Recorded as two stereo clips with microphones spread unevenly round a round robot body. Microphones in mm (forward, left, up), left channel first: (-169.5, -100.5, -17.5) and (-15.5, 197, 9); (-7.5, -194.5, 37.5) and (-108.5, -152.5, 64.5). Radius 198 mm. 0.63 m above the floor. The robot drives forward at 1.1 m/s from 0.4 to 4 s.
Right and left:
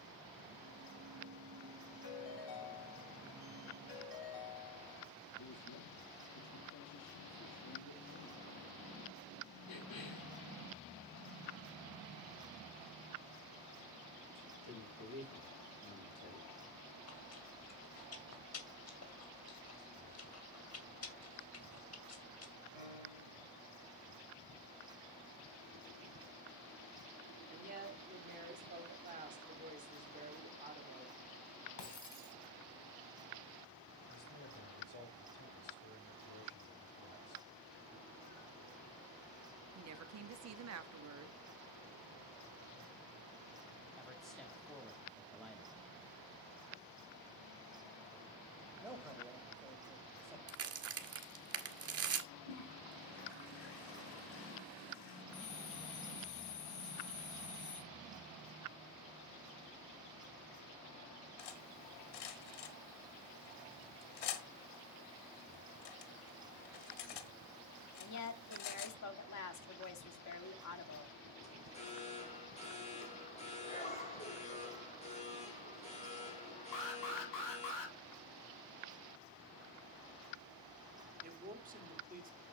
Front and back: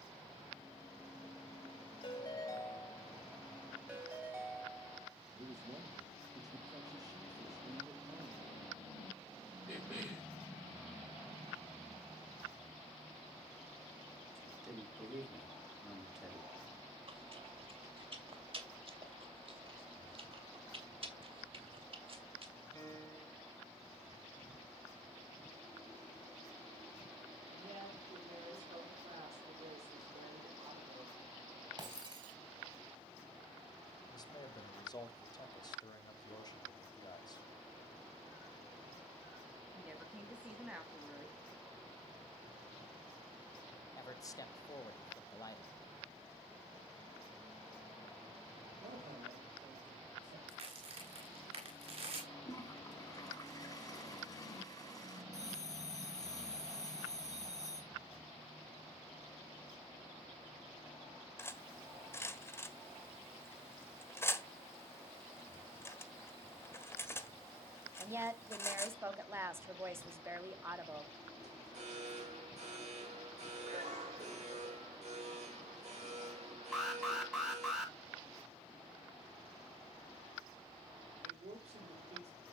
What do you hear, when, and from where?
2.0 s a ringtone: 70° right, 1.9 m; by 5.2 s 130° right, 2.5 m
5.3 s a man speaking: 140° right, 1.6 m
9.7 s a cough: 120° right, 4 m
14.3 s a man speaking: 115° right, 7 m
17.1 s chewing: 160° right, 2.5 m
22.8 s a piano: 85° right, 5 m
27.5 s a woman speaking: 130° left, 2 m
31.8 s breaking glass: 155° right, 3 m
34.1 s a man speaking: 60° right, 1.7 m
39.8 s a woman speaking: 65° left, 0.8 m
44.0 s a man speaking: 35° right, 1.0 m
48.8 s a man speaking: 145° left, 3.5 m
50.5 s a crack: 110° left, 2 m
52.3 s a toilet flushing: 80° right, 3 m
55.3 s a bell: 85° right, 4 m
61.4 s cutlery clinking: 90° right, 1.5 m
68.0 s a woman speaking: 125° right, 1.5 m
71.4 s an alarm: 175° left, 3.5 m
76.7 s an alarm: 115° right, 7.5 m
81.2 s a man speaking: 125° left, 1.8 m